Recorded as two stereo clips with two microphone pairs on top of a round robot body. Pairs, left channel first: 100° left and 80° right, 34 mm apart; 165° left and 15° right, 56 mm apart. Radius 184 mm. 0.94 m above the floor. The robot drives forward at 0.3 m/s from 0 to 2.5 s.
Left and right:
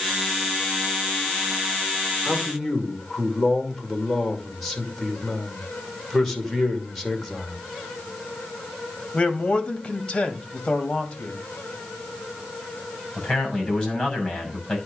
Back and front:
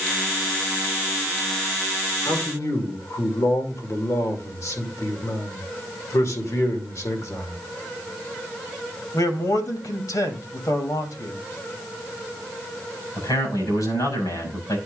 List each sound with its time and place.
2.2 s a man speaking: 170° right, 2.5 m
9.1 s a man speaking: 165° left, 1.7 m
13.2 s a man speaking: 175° left, 7 m